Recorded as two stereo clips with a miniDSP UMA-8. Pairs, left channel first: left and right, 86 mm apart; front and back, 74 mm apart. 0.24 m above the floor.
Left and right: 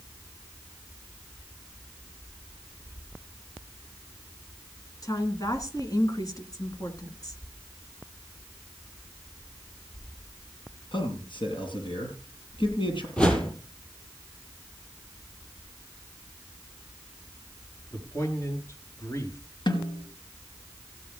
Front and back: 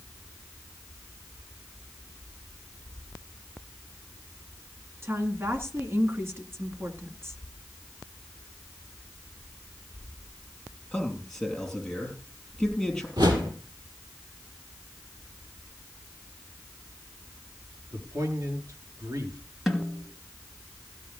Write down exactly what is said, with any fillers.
Time vastly increased its importance. Hum, said Elzevir. Give me a try. The poignant grief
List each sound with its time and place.
5.0 s a woman speaking: 130° left, 3 m
10.9 s a man speaking: 90° left, 6.5 m
13.2 s a whoosh: 165° left, 4 m
17.9 s a man speaking: 145° left, 4 m
19.7 s a snare drum: 90° left, 3 m